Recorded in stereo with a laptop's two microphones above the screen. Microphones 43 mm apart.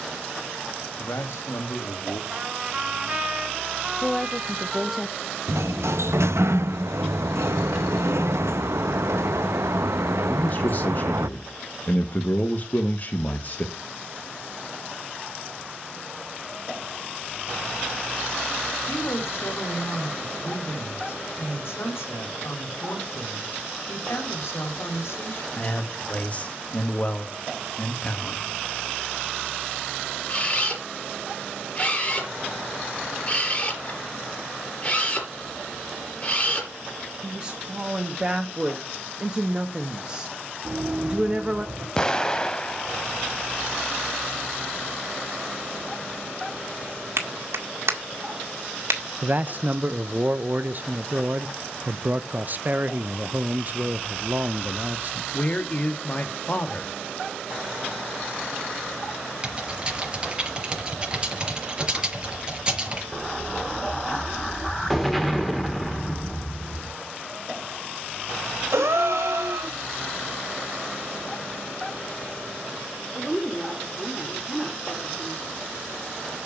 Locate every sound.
1.0 s a man speaking: 70° left (ahead or behind), 1.9 m
2.3 s a trumpet: 25° right (ahead or behind), 6 m
4.0 s a woman speaking: centre (ahead or behind), 0.5 m
5.5 s a sliding door: 80° right, 0.6 m
10.3 s a man speaking: 40° left (ahead or behind), 1.2 m
18.9 s a woman speaking: 70° left (ahead or behind), 3.5 m
25.6 s a man speaking: 30° left (ahead or behind), 1.5 m
30.3 s a camera shutter: 30° left (ahead or behind), 4.5 m
37.2 s a woman speaking: 20° right (ahead or behind), 1.0 m
40.6 s running footsteps: 65° right (ahead or behind), 2 m; by 41.9 s 70° right (ahead or behind), 3 m
42.0 s an explosion: 15° left (ahead or behind), 1.0 m
47.2 s a clap: 75° right (ahead or behind), 1.9 m
49.2 s a man speaking: 40° right (ahead or behind), 0.6 m
55.3 s a man speaking: 35° left (ahead or behind), 1.5 m
59.4 s typing on a keyboard: 20° right (ahead or behind), 5 m
63.1 s an explosion: centre (ahead or behind), 1.4 m
68.7 s a gasp: 85° right, 2.5 m
73.2 s a woman speaking: 5° left (ahead or behind), 3.5 m